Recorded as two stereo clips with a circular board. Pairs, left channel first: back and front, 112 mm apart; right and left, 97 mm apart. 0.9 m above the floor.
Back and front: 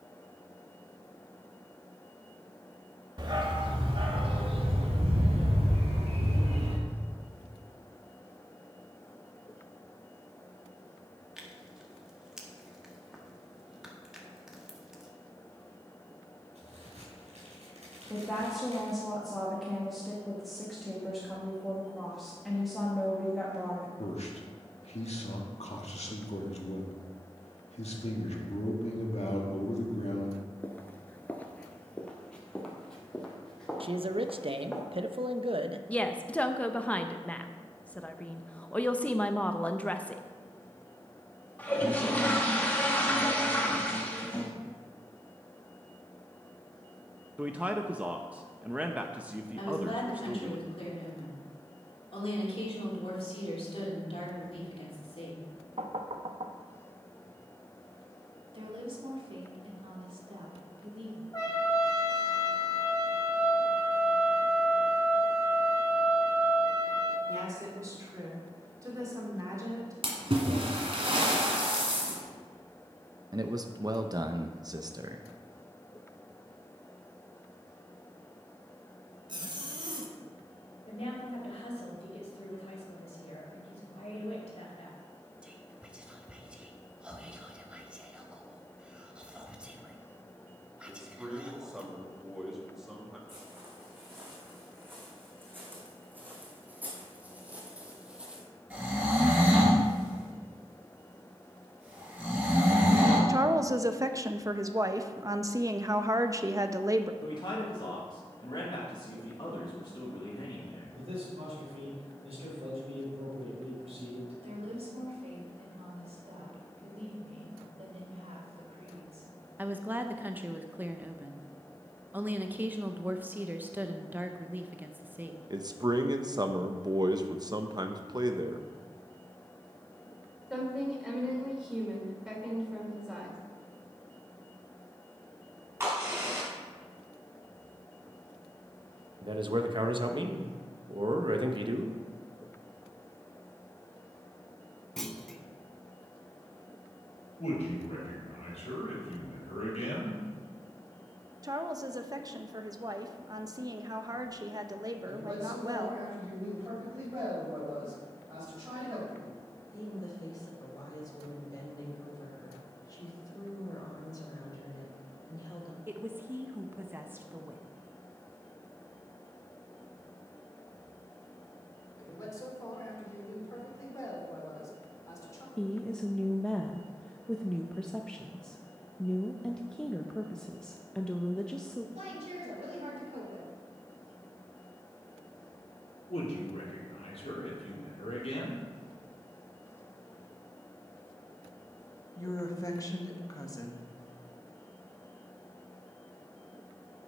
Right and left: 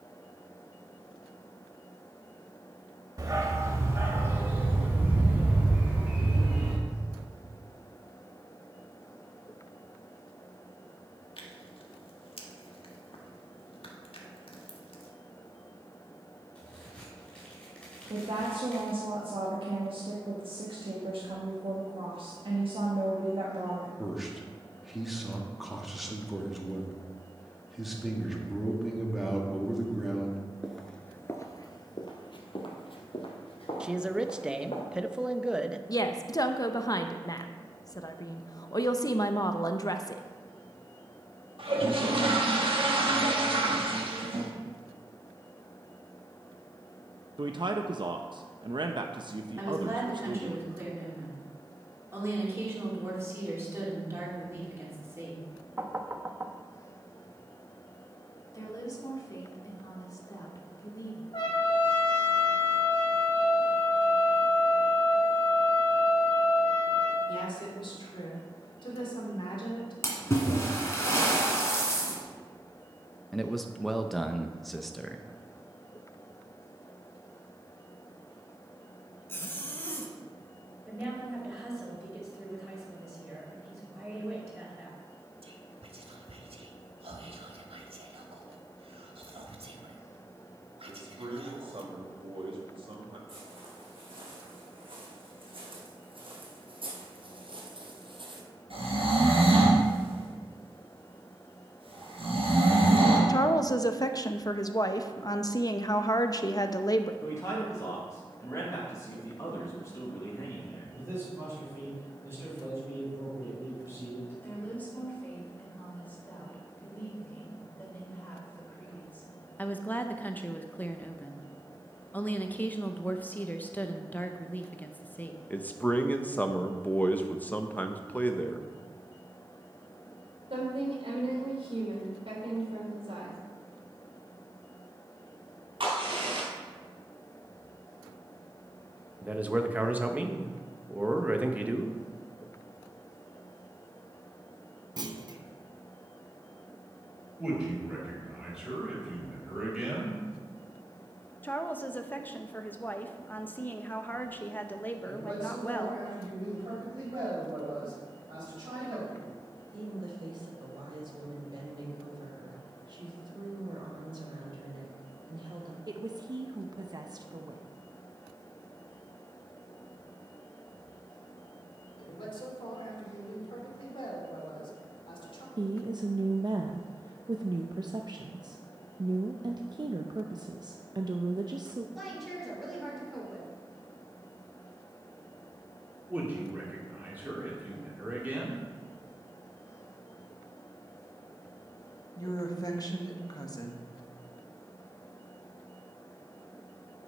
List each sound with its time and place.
3.2 s a dog barking: 45° left, 1.2 m; by 6.8 s 10° left, 3 m
11.4 s tearing paper: 85° right, 1.4 m
16.6 s a crack: 10° right, 4.5 m
18.1 s a woman speaking: 90° left, 1.5 m
24.0 s a man speaking: 175° left, 1.7 m
30.6 s footsteps: 155° left, 0.8 m; by 34.8 s 95° right, 3.5 m
33.8 s a man speaking: 10° left, 0.6 m
35.9 s a woman speaking: 110° right, 0.6 m
41.6 s a toilet flushing: 105° left, 1.3 m
47.4 s a man speaking: 75° left, 0.6 m
49.6 s a woman speaking: 150° left, 3 m
55.8 s knocking: 20° left, 0.6 m
58.5 s a woman speaking: 40° right, 1.9 m
61.3 s a trumpet: 125° right, 3 m
67.3 s a woman speaking: 60° right, 2.5 m
70.0 s a splash: 30° right, 2 m
73.3 s a man speaking: 5° right, 0.5 m
79.3 s a zipper: 30° right, 1.1 m
80.8 s a woman speaking: 150° left, 3.5 m
85.4 s whispering: 80° left, 1.4 m
90.9 s a man speaking: 85° left, 1.9 m
93.3 s footsteps: 70° left, 4 m; by 98.4 s 80° left, 1.7 m
98.7 s snoring: 75° left, 3 m
103.3 s a woman speaking: 55° right, 0.6 m
107.2 s a man speaking: 140° right, 1.5 m
111.0 s a man speaking: 25° left, 4 m
114.4 s a woman speaking: 20° right, 4 m
119.6 s a woman speaking: 50° right, 0.6 m
125.5 s a man speaking: 25° right, 0.7 m
130.5 s a woman speaking: 85° left, 3 m
135.8 s a crack: 65° left, 4.5 m
139.2 s a man speaking: 20° left, 0.8 m
145.0 s a clunk: 95° left, 0.8 m
147.4 s a man speaking: 165° left, 3.5 m
151.4 s a woman speaking: 30° right, 0.7 m
155.0 s a man speaking: 60° left, 4.5 m
159.7 s a woman speaking: 125° left, 2.5 m
165.9 s a woman speaking: 65° left, 0.7 m
172.0 s a man speaking: 120° right, 2.5 m
175.6 s a woman speaking: 100° left, 0.5 m
181.9 s a woman speaking: straight ahead, 3 m
186.1 s a man speaking: 160° left, 2.5 m
192.2 s a woman speaking: 130° right, 1.2 m